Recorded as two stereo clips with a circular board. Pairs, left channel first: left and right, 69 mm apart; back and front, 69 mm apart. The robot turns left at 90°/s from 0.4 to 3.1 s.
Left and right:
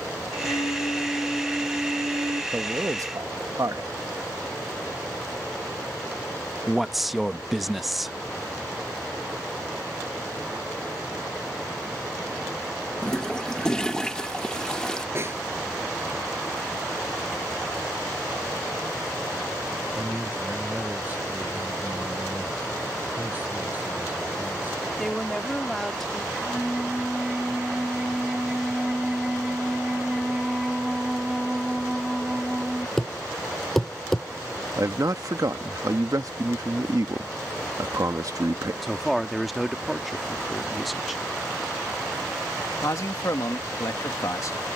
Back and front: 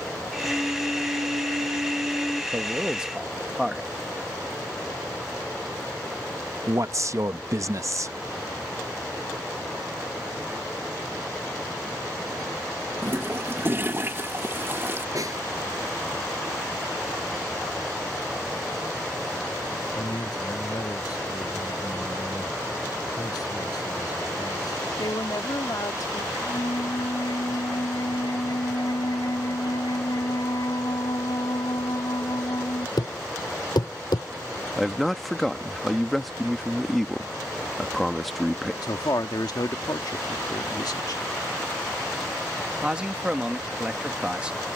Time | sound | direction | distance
0.3 | a flute | 95° left | ?
2.5 | a man speaking | 35° right | ?
6.7 | a man speaking | 5° right | ?
13.0 | a toilet flushing | 20° left | ?
15.2 | a snare drum | 35° right | ?
19.9 | a man speaking | 155° right | ?
25.0 | a woman speaking | 175° left | ?
26.4 | a flute | 175° right | ?
33.0 | a thud | 175° left | ?
34.8 | a man speaking | 90° right | ?
38.8 | a man speaking | straight behind | ?
42.8 | a man speaking | 70° left | ?